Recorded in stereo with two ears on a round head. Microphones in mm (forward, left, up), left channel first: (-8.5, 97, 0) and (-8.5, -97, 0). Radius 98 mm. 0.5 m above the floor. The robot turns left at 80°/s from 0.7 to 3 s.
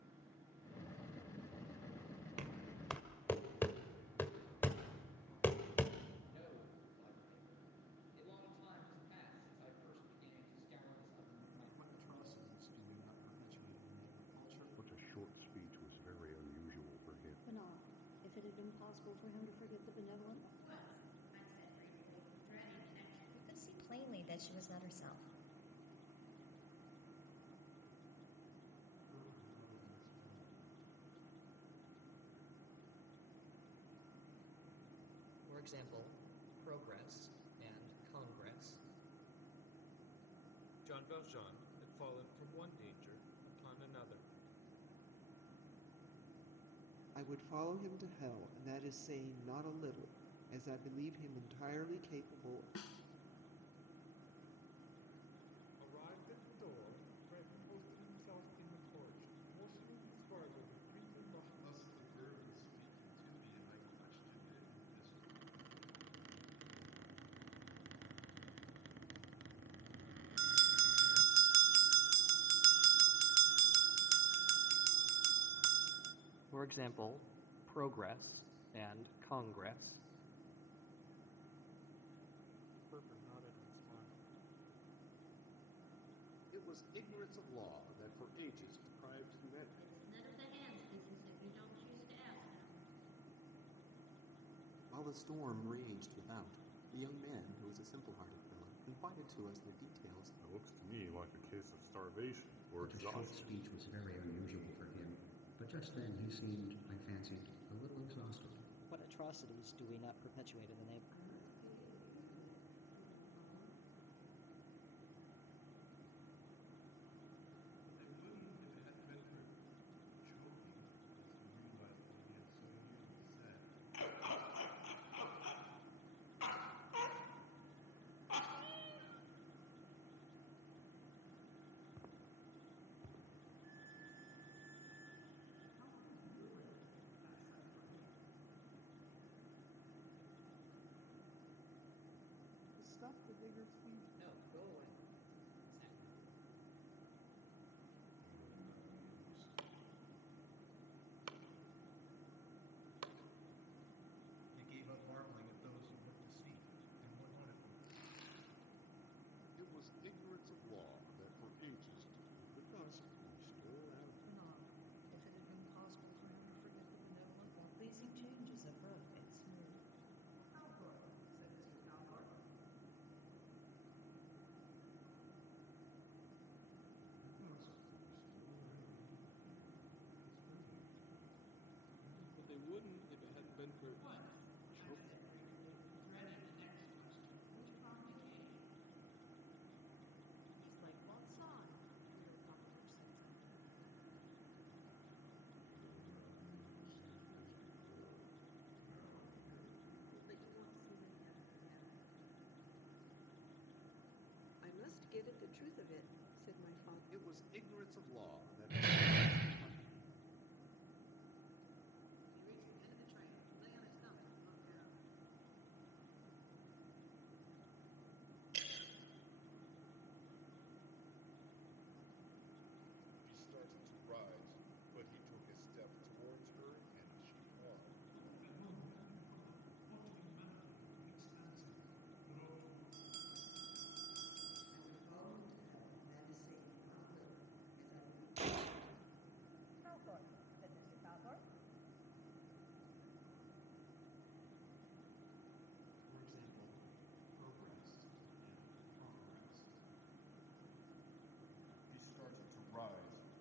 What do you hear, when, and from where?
2.4 s knocking: 35° right (ahead or behind), 1.8 m; by 6.0 s 10° left (ahead or behind), 1.8 m
6.3 s a man speaking: 25° left (ahead or behind), 8.5 m
11.8 s a man speaking: 75° right (ahead or behind), 4 m
14.8 s a man speaking: 10° left (ahead or behind), 0.9 m
17.5 s a woman speaking: 30° left (ahead or behind), 1.0 m
20.6 s a woman speaking: 60° left (ahead or behind), 8 m
23.3 s a woman speaking: 40° left (ahead or behind), 2.0 m
29.1 s a man speaking: 20° right (ahead or behind), 7 m
35.5 s a man speaking: 50° right (ahead or behind), 2.5 m
40.9 s a man speaking: 50° left (ahead or behind), 1.4 m
47.1 s a woman speaking: 35° right (ahead or behind), 0.8 m
52.8 s a snare drum: 80° left, 1.3 m
55.8 s a man speaking: 40° left (ahead or behind), 2 m
61.6 s a man speaking: 70° left (ahead or behind), 4 m
65.2 s a squeak: 50° right (ahead or behind), 0.7 m
70.4 s a bell: 90° right, 0.6 m
76.5 s a man speaking: 10° left (ahead or behind), 0.7 m
82.9 s a man speaking: 15° right (ahead or behind), 1.5 m
86.5 s a man speaking: 20° left (ahead or behind), 1.5 m
89.8 s a woman speaking: 55° right (ahead or behind), 7.5 m
94.9 s a man speaking: 20° right (ahead or behind), 1.2 m
100.4 s a man speaking: 15° right (ahead or behind), 1.1 m
102.8 s a man speaking: 50° left (ahead or behind), 5 m
108.9 s a man speaking: 30° left (ahead or behind), 0.7 m
111.1 s a woman speaking: 80° left, 5.5 m
117.9 s a man speaking: 50° left (ahead or behind), 3.5 m
123.9 s a dog barking: 65° left (ahead or behind), 3 m
128.5 s a cat meowing: 25° right (ahead or behind), 1.8 m
132.0 s footsteps: 10° right (ahead or behind), 2 m; by 133.2 s 30° right (ahead or behind), 3 m
133.6 s a violin: 75° right (ahead or behind), 4.5 m
135.8 s a woman speaking: 80° left, 5.5 m
142.8 s a woman speaking: 15° right (ahead or behind), 0.9 m
144.2 s a man speaking: 40° right (ahead or behind), 1.8 m
148.2 s a man speaking: 55° right (ahead or behind), 5 m
149.6 s chopping: 75° right (ahead or behind), 1.2 m
154.5 s a man speaking: 50° right (ahead or behind), 3 m
157.8 s a pop: 40° left (ahead or behind), 10 m
159.6 s a man speaking: 20° left (ahead or behind), 0.7 m
162.4 s a man speaking: 35° left (ahead or behind), 1.2 m
164.3 s a woman speaking: 65° right (ahead or behind), 1.9 m
167.8 s a woman speaking: 40° left (ahead or behind), 2.5 m
170.5 s a woman speaking: 15° right (ahead or behind), 6.5 m
177.0 s a man speaking: 45° right (ahead or behind), 4 m
182.4 s a man speaking: 25° left (ahead or behind), 0.9 m
184.0 s a woman speaking: 25° left (ahead or behind), 6 m
190.6 s a woman speaking: 65° left (ahead or behind), 2 m
195.7 s a man speaking: 40° left (ahead or behind), 8 m
200.3 s a woman speaking: 55° left (ahead or behind), 1.7 m
204.6 s a woman speaking: 45° left (ahead or behind), 1.2 m
207.1 s a man speaking: centre (ahead or behind), 1.1 m
208.7 s a door slam: 45° right (ahead or behind), 1.8 m
212.3 s a man speaking: 70° right (ahead or behind), 5 m
218.5 s breaking glass: 85° right, 5.5 m
223.3 s a man speaking: 40° right (ahead or behind), 1.8 m
228.1 s a man speaking: 40° left (ahead or behind), 6 m
232.9 s a bell: 40° right (ahead or behind), 4 m
234.7 s a woman speaking: 45° left (ahead or behind), 8 m
238.4 s a gunshot: 30° right (ahead or behind), 0.9 m
239.8 s a woman speaking: 10° right (ahead or behind), 2.5 m
246.1 s a man speaking: 40° right (ahead or behind), 4 m
251.9 s a man speaking: 15° left (ahead or behind), 3 m